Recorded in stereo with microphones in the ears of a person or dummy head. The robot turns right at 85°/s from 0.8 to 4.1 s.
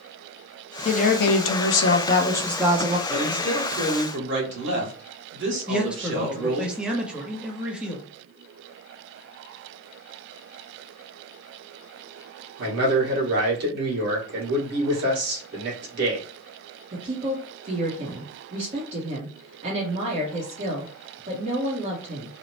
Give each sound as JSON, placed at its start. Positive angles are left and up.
{"t": 0.8, "sound": "a woman speaking", "azimuth_deg": 35, "distance_m": 0.6}
{"t": 3.1, "sound": "a man speaking", "azimuth_deg": -170, "distance_m": 1.3}
{"t": 5.7, "sound": "a man speaking", "side_deg": 0, "distance_m": 0.7}
{"t": 12.6, "sound": "a man speaking", "side_deg": -60, "distance_m": 1.4}
{"t": 16.9, "sound": "a woman speaking", "side_deg": -35, "distance_m": 0.8}